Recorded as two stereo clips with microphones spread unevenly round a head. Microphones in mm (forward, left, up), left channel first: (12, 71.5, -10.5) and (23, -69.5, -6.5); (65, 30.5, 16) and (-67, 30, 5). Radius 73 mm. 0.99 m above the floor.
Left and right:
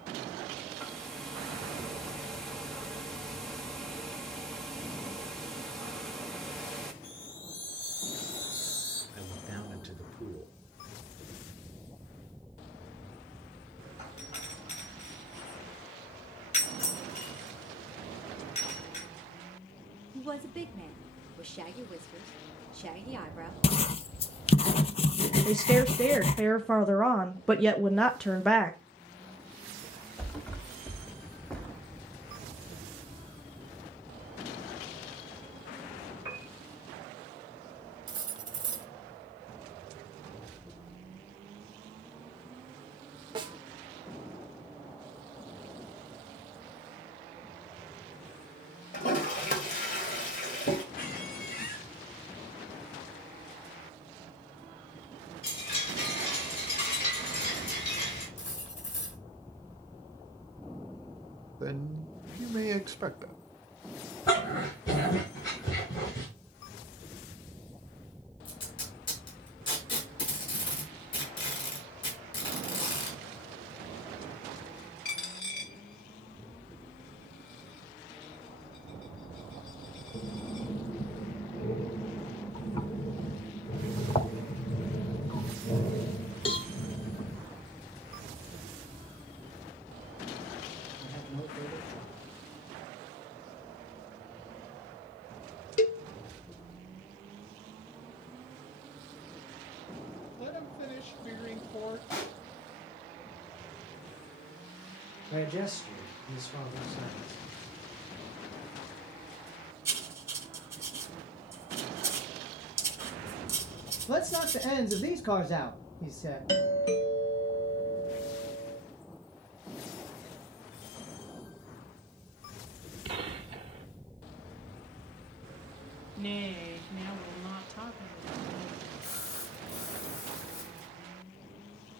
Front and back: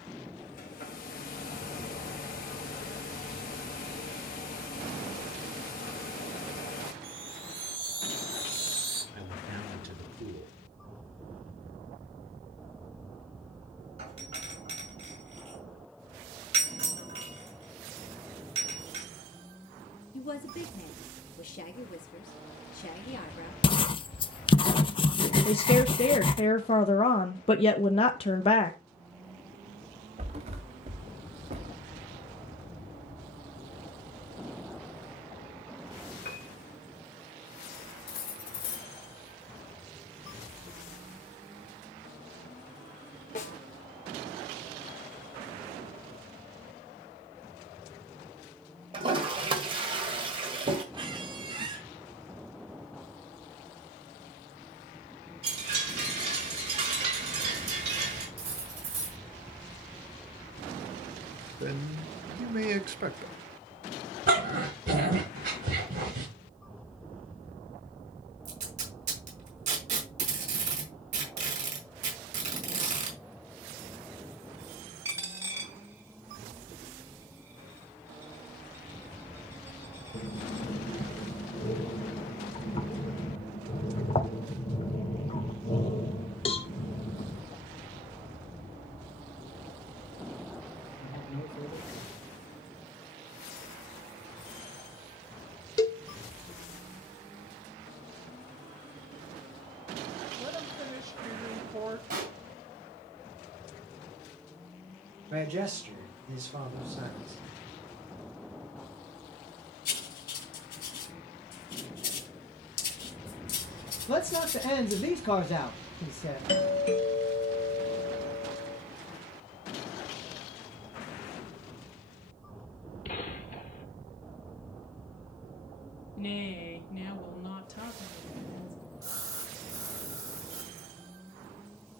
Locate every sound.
0.6 s a hair dryer: 10° left, 1.5 m
7.0 s a chime: 170° left, 7.5 m
9.1 s a man speaking: 175° right, 2 m
14.0 s a doorbell: 145° left, 6.5 m
20.1 s a woman speaking: 15° left, 2 m
23.6 s writing: 50° left, 0.5 m
25.4 s a woman speaking: 15° left, 0.6 m
30.2 s a thud: straight behind, 1.0 m
36.2 s a piano: 10° right, 2 m
38.1 s cutlery clinking: 30° right, 1.7 m
43.4 s a snare drum: 30° right, 1.2 m
48.9 s a toilet flushing: 130° left, 2 m
50.9 s a squeak: 130° left, 1.4 m
55.4 s a chime: 145° left, 4.5 m
58.4 s cutlery clinking: 145° left, 6 m
61.6 s a man speaking: 155° right, 0.7 m
64.3 s a dog barking: 160° left, 5.5 m
68.5 s tape being pulled: 155° left, 5 m
75.0 s a dropped coin: 110° left, 2.5 m
80.1 s breathing: 40° left, 1.5 m
86.5 s a cowbell: 45° left, 0.9 m
91.0 s a man speaking: 25° left, 1.8 m
95.8 s a cowbell: 60° left, 0.6 m
100.4 s a woman speaking: 130° left, 1.3 m
102.1 s a pop: 165° left, 5 m
105.3 s a man speaking: 155° left, 2.5 m
109.8 s writing: 15° right, 2 m
114.1 s a man speaking: 35° left, 1.1 m
116.5 s a doorbell: 40° left, 2.5 m
123.0 s a gunshot: 40° right, 1.0 m
126.2 s a woman speaking: 15° left, 1.9 m
129.0 s a splash: 120° left, 2.5 m